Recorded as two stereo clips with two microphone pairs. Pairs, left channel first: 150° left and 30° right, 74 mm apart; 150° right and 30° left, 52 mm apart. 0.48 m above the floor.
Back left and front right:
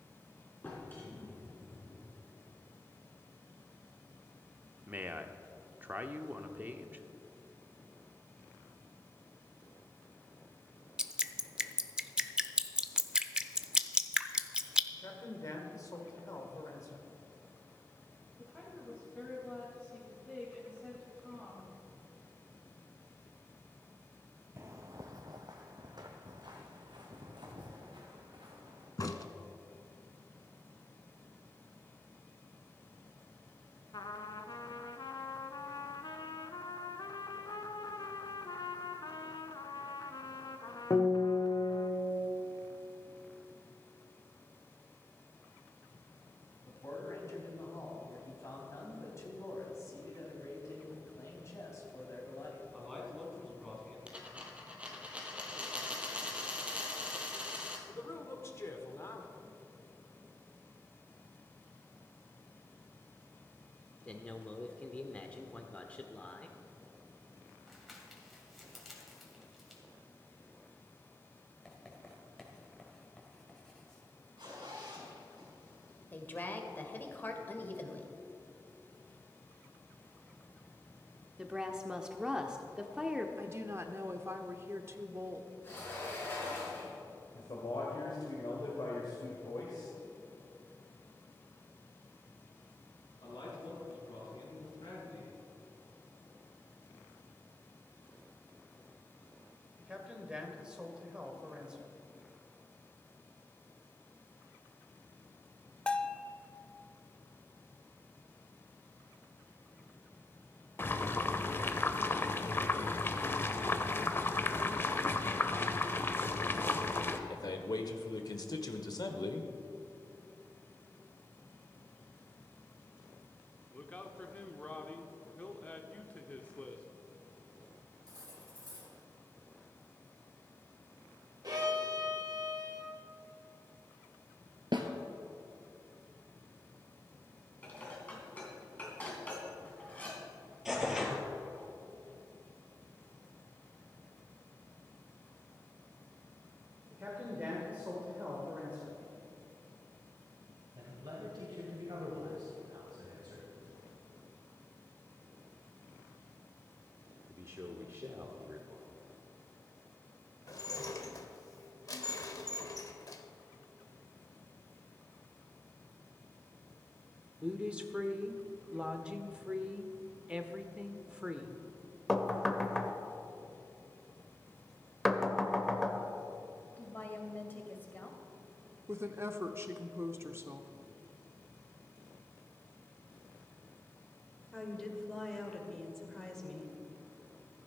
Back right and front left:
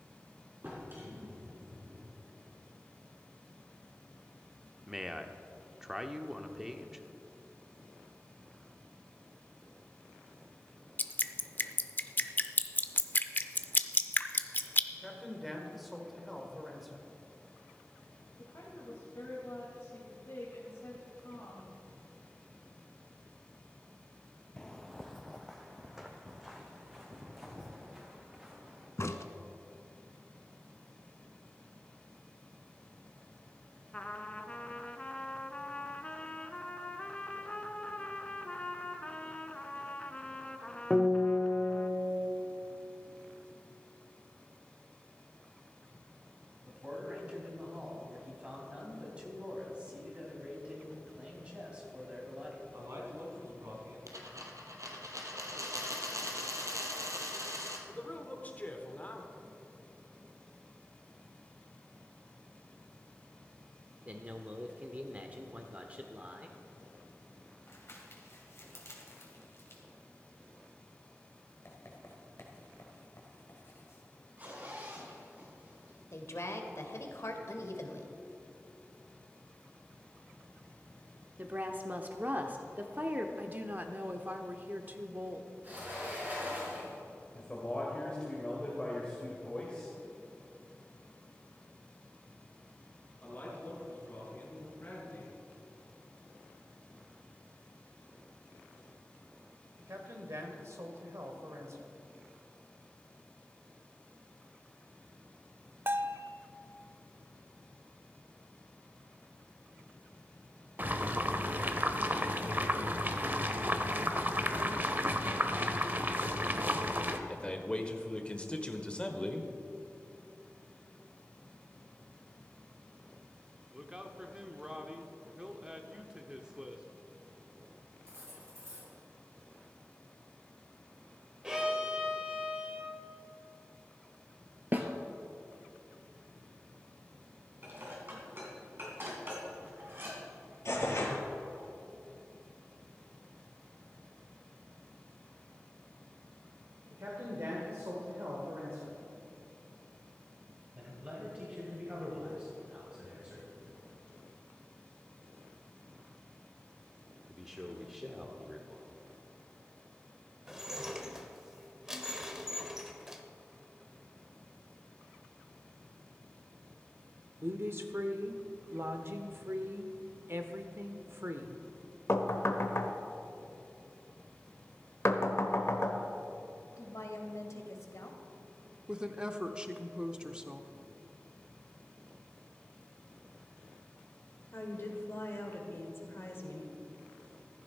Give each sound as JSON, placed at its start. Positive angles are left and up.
{"t": 0.6, "sound": "a drawer", "azimuth_deg": 85, "distance_m": 4.0}
{"t": 4.9, "sound": "a man speaking", "azimuth_deg": -50, "distance_m": 0.7}
{"t": 11.0, "sound": "dripping", "azimuth_deg": -105, "distance_m": 0.6}
{"t": 14.9, "sound": "a man speaking", "azimuth_deg": 120, "distance_m": 1.9}
{"t": 18.4, "sound": "a woman speaking", "azimuth_deg": -125, "distance_m": 3.0}
{"t": 24.6, "sound": "footsteps", "azimuth_deg": -75, "distance_m": 0.6}
{"t": 29.0, "sound": "a crack", "azimuth_deg": -175, "distance_m": 0.9}
{"t": 33.9, "sound": "a trumpet", "azimuth_deg": 145, "distance_m": 0.7}
{"t": 40.9, "sound": "a guitar", "azimuth_deg": 145, "distance_m": 1.6}
{"t": 46.6, "sound": "a man speaking", "azimuth_deg": 100, "distance_m": 3.5}
{"t": 52.7, "sound": "a man speaking", "azimuth_deg": 60, "distance_m": 4.5}
{"t": 54.1, "sound": "a dropped coin", "azimuth_deg": 45, "distance_m": 1.9}
{"t": 57.9, "sound": "a man speaking", "azimuth_deg": 175, "distance_m": 1.6}
{"t": 64.0, "sound": "a man speaking", "azimuth_deg": 85, "distance_m": 0.9}
{"t": 67.7, "sound": "crumpling", "azimuth_deg": -120, "distance_m": 2.5}
{"t": 71.7, "sound": "writing", "azimuth_deg": -130, "distance_m": 2.5}
{"t": 74.4, "sound": "a zipper", "azimuth_deg": -25, "distance_m": 5.0}
{"t": 76.1, "sound": "a woman speaking", "azimuth_deg": -150, "distance_m": 1.6}
{"t": 81.4, "sound": "a woman speaking", "azimuth_deg": 35, "distance_m": 0.8}
{"t": 83.4, "sound": "a woman speaking", "azimuth_deg": -5, "distance_m": 0.9}
{"t": 85.6, "sound": "a sliding door", "azimuth_deg": 90, "distance_m": 5.0}
{"t": 87.3, "sound": "a man speaking", "azimuth_deg": 145, "distance_m": 2.0}
{"t": 93.2, "sound": "a man speaking", "azimuth_deg": 160, "distance_m": 5.5}
{"t": 99.8, "sound": "a man speaking", "azimuth_deg": 45, "distance_m": 1.9}
{"t": 105.9, "sound": "a bell", "azimuth_deg": 75, "distance_m": 0.6}
{"t": 110.8, "sound": "boiling", "azimuth_deg": 90, "distance_m": 0.7}
{"t": 117.3, "sound": "a man speaking", "azimuth_deg": 150, "distance_m": 1.3}
{"t": 123.7, "sound": "a man speaking", "azimuth_deg": 95, "distance_m": 1.0}
{"t": 128.1, "sound": "cutlery clinking", "azimuth_deg": 5, "distance_m": 5.0}
{"t": 131.4, "sound": "a violin", "azimuth_deg": -40, "distance_m": 2.5}
{"t": 134.7, "sound": "a snare drum", "azimuth_deg": -20, "distance_m": 1.5}
{"t": 137.6, "sound": "dishes clattering", "azimuth_deg": 80, "distance_m": 3.0}
{"t": 140.7, "sound": "tearing paper", "azimuth_deg": -115, "distance_m": 2.5}
{"t": 146.9, "sound": "a man speaking", "azimuth_deg": 30, "distance_m": 1.9}
{"t": 150.8, "sound": "a man speaking", "azimuth_deg": -30, "distance_m": 3.0}
{"t": 157.3, "sound": "a man speaking", "azimuth_deg": -50, "distance_m": 1.2}
{"t": 160.5, "sound": "dishes clattering", "azimuth_deg": 115, "distance_m": 1.1}
{"t": 167.4, "sound": "a woman speaking", "azimuth_deg": 40, "distance_m": 1.1}
{"t": 172.1, "sound": "knocking", "azimuth_deg": -120, "distance_m": 0.9}
{"t": 176.8, "sound": "a woman speaking", "azimuth_deg": -145, "distance_m": 1.8}
{"t": 178.9, "sound": "a woman speaking", "azimuth_deg": -35, "distance_m": 0.8}
{"t": 184.5, "sound": "a woman speaking", "azimuth_deg": -130, "distance_m": 1.9}